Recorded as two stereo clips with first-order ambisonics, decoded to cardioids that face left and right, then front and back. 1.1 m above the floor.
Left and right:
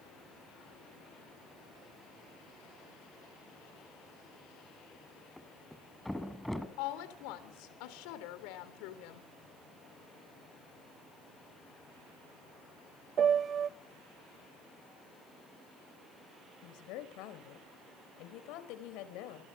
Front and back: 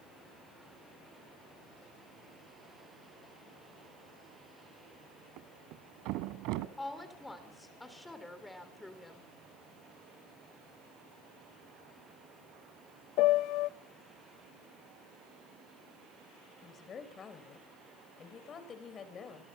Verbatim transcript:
All at once, a shudder ran through him. He was very proud of it, and he thought that he had now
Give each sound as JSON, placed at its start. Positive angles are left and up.
{"t": 5.4, "sound": "a thud", "azimuth_deg": 180, "distance_m": 1.8}
{"t": 6.8, "sound": "a woman speaking", "azimuth_deg": 85, "distance_m": 3.5}
{"t": 13.2, "sound": "a piano", "azimuth_deg": -30, "distance_m": 0.5}
{"t": 16.6, "sound": "a woman speaking", "azimuth_deg": 65, "distance_m": 4.0}